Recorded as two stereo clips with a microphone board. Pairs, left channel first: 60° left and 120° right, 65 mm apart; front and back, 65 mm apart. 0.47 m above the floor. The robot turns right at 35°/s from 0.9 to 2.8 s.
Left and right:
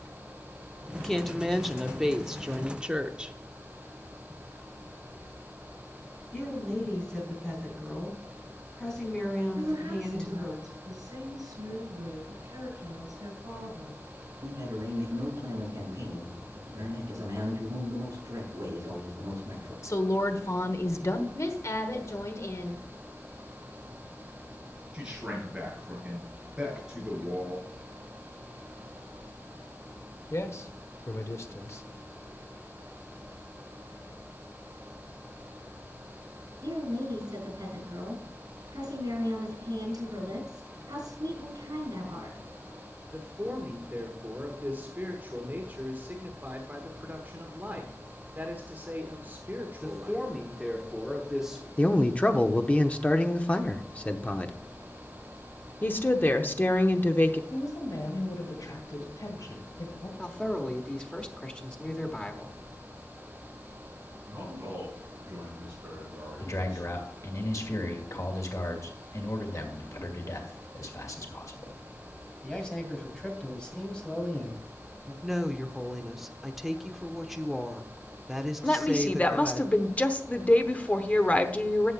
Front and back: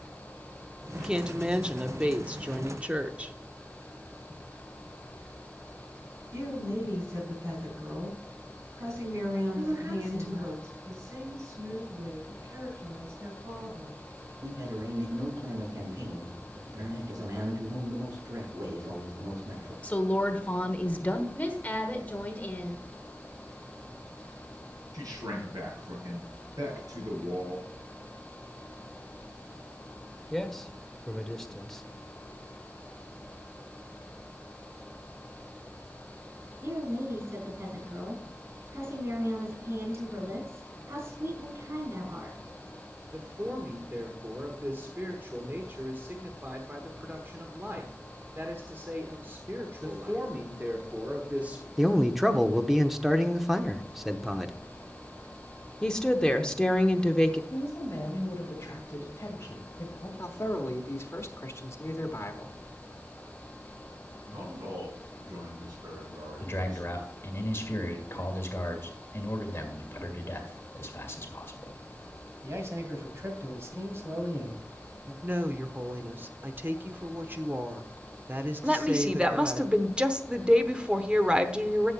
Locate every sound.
0.9 s a woman speaking: 125° left, 0.7 m; by 3.4 s 170° right, 0.7 m
6.3 s a woman speaking: 140° left, 5 m
9.5 s a woman speaking: 140° right, 6.5 m
14.4 s a man speaking: 160° right, 7 m
19.8 s a woman speaking: 60° left, 1.2 m
21.3 s a woman speaking: 55° left, 1.4 m
24.9 s a man speaking: 160° left, 5.5 m
30.3 s a man speaking: 80° left, 1.1 m
36.6 s a woman speaking: 135° right, 5 m
43.1 s a man speaking: 155° right, 1.3 m
49.8 s a man speaking: 165° left, 1.4 m
51.8 s a man speaking: 100° left, 0.7 m
55.8 s a woman speaking: 65° left, 0.9 m
57.5 s a woman speaking: 45° left, 2 m
60.2 s a man speaking: straight ahead, 1.2 m
64.3 s a man speaking: 170° left, 5.5 m
66.4 s a man speaking: 45° left, 2.0 m
72.4 s a man speaking: 135° left, 2 m
75.2 s a woman speaking: 155° left, 0.9 m
78.6 s a woman speaking: 115° left, 0.9 m